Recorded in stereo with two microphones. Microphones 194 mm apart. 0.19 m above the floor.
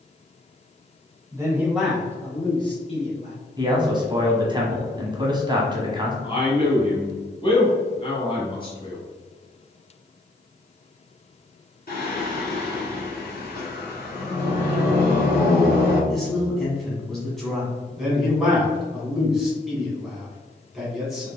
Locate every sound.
1.3 s a man speaking: 20° right (ahead or behind), 1.4 m; by 3.4 s 40° left (ahead or behind), 1.9 m
3.6 s a man speaking: 25° right (ahead or behind), 1.0 m
6.2 s a man speaking: 25° left (ahead or behind), 1.7 m
11.9 s singing: 55° left (ahead or behind), 1.8 m
16.1 s a man speaking: centre (ahead or behind), 1.9 m
17.9 s a man speaking: centre (ahead or behind), 2.0 m